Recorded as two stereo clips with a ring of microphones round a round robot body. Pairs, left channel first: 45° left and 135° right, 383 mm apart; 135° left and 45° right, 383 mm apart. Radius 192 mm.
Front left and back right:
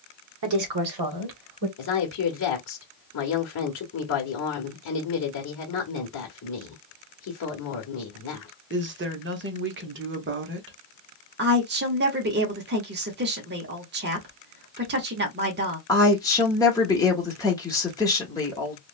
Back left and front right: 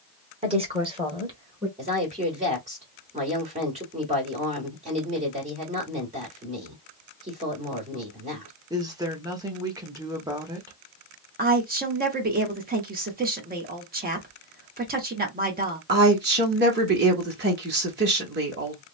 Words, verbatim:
A discourse followed. As I appeared vexed, my young friend took me by the arm and admitted that he had not meant that for me. He thought more of me than that. Is there nothing we can do about it? I shall never be able to thank you sufficiently, old chap, for touching up my dog. I shall never be able to thank you sufficiently, old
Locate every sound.
0.4 s a woman speaking: 115° right, 1.1 m; by 1.7 s 125° right, 1.8 m
1.8 s a woman speaking: 25° left, 1.1 m
8.7 s a woman speaking: 115° right, 0.8 m
11.4 s a woman speaking: 95° right, 0.9 m
15.9 s a woman speaking: 25° right, 0.9 m